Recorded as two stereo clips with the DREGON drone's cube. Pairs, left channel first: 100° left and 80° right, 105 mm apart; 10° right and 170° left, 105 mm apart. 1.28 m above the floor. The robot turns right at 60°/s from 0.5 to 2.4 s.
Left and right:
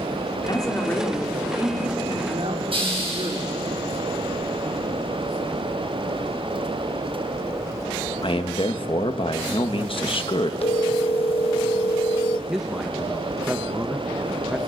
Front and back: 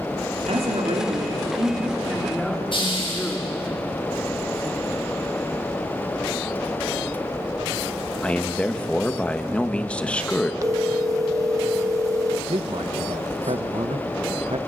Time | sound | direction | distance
0.5 | a woman speaking | 145° left | 3 m
2.7 | a hiss | 50° right | 8 m
8.2 | a man speaking | 70° left | 1.5 m
10.6 | a phone ringing | 115° left | 0.8 m
12.5 | a man speaking | 165° right | 1.0 m